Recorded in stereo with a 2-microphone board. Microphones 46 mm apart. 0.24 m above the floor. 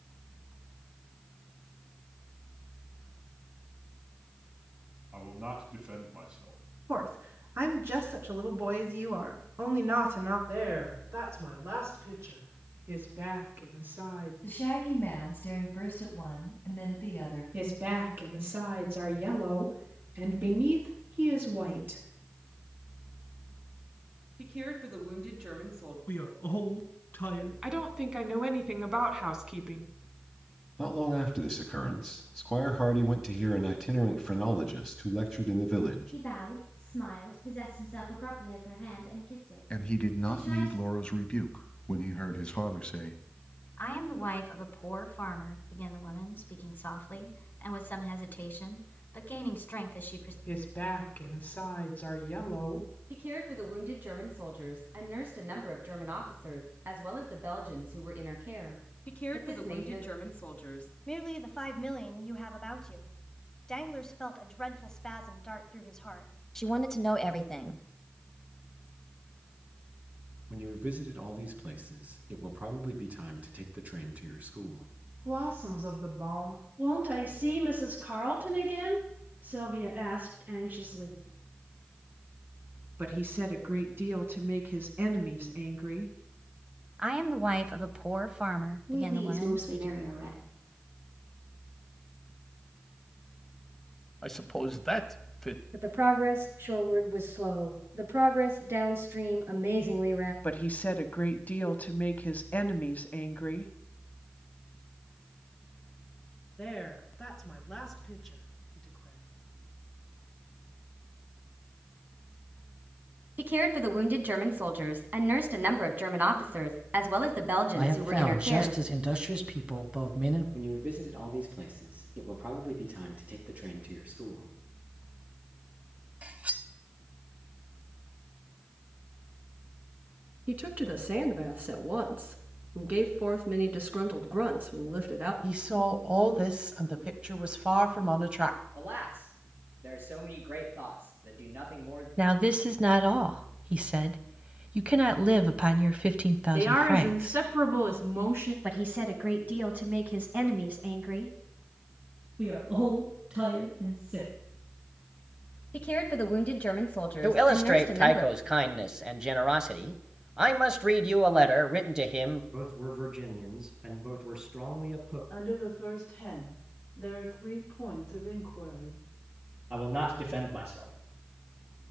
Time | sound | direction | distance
5.1 | a man speaking | 30° right (ahead or behind) | 6 m
6.9 | a woman speaking | 65° right (ahead or behind) | 3 m
10.5 | a woman speaking | 80° right | 10 m
12.9 | a woman speaking | 55° right (ahead or behind) | 5.5 m
14.4 | a woman speaking | 35° left (ahead or behind) | 5 m
17.5 | a woman speaking | 50° right (ahead or behind) | 6.5 m
24.4 | a woman speaking | 40° right (ahead or behind) | 4 m
26.1 | a man speaking | 45° left (ahead or behind) | 3 m
27.6 | a woman speaking | 15° right (ahead or behind) | 2 m
30.8 | a man speaking | centre (ahead or behind) | 1.5 m
36.1 | a woman speaking | 20° left (ahead or behind) | 4 m
39.7 | a man speaking | 20° left (ahead or behind) | 1.3 m
43.8 | a woman speaking | 40° left (ahead or behind) | 2.5 m
50.5 | a woman speaking | 40° left (ahead or behind) | 1.7 m
53.1 | a woman speaking | 50° right (ahead or behind) | 2 m
59.1 | a woman speaking | 30° left (ahead or behind) | 2.5 m
61.1 | a woman speaking | 15° left (ahead or behind) | 1.5 m
66.5 | a woman speaking | 10° left (ahead or behind) | 1.0 m
70.5 | a man speaking | 40° right (ahead or behind) | 3 m
75.2 | a woman speaking | 65° right (ahead or behind) | 2.5 m
76.8 | a woman speaking | 45° right (ahead or behind) | 5.5 m
83.0 | a woman speaking | 50° right (ahead or behind) | 3 m
87.0 | a woman speaking | 20° right (ahead or behind) | 1.0 m
88.9 | a woman speaking | 60° right (ahead or behind) | 7.5 m
94.2 | a man speaking | 5° left (ahead or behind) | 1.0 m
95.7 | a woman speaking | 65° right (ahead or behind) | 3 m
100.4 | a woman speaking | 35° left (ahead or behind) | 1.1 m
106.6 | a woman speaking | 5° left (ahead or behind) | 3.5 m
113.4 | a woman speaking | 45° right (ahead or behind) | 1.8 m
117.8 | a man speaking | 25° right (ahead or behind) | 1.7 m
120.5 | a man speaking | 35° right (ahead or behind) | 6 m
126.2 | cutlery clinking | 30° right (ahead or behind) | 0.8 m
130.5 | a woman speaking | 40° right (ahead or behind) | 2.5 m
135.4 | a woman speaking | 25° right (ahead or behind) | 1.6 m
138.8 | a man speaking | 55° right (ahead or behind) | 5.5 m
142.2 | a woman speaking | 30° right (ahead or behind) | 1.0 m
146.5 | a woman speaking | 65° right (ahead or behind) | 2.5 m
148.6 | a woman speaking | 40° right (ahead or behind) | 2.5 m
152.4 | a man speaking | 25° right (ahead or behind) | 6.5 m
155.7 | a woman speaking | 30° left (ahead or behind) | 1.1 m
157.2 | a man speaking | 20° right (ahead or behind) | 1.2 m
162.5 | a man speaking | 20° right (ahead or behind) | 4 m
165.3 | a woman speaking | 10° left (ahead or behind) | 9.5 m
169.7 | a man speaking | 45° right (ahead or behind) | 4.5 m